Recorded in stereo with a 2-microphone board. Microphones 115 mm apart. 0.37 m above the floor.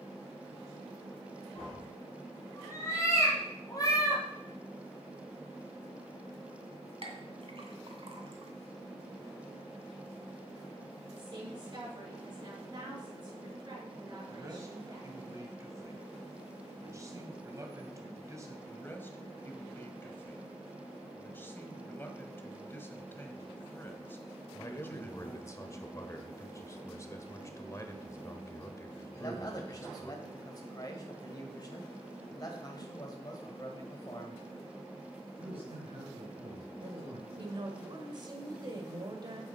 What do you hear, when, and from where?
1.6 s a cat meowing: 20° left (ahead or behind), 4 m; by 4.2 s 40° left (ahead or behind), 2.5 m
7.0 s a clink: 60° right (ahead or behind), 2 m
11.1 s a woman speaking: 45° right (ahead or behind), 5 m
14.3 s a man speaking: 30° right (ahead or behind), 2.5 m
18.7 s a man speaking: 20° left (ahead or behind), 1.6 m
24.5 s a man speaking: 30° left (ahead or behind), 1.3 m
29.1 s a man speaking: 35° left (ahead or behind), 2 m
35.4 s a man speaking: 55° right (ahead or behind), 5.5 m
37.3 s a woman speaking: 45° right (ahead or behind), 1.8 m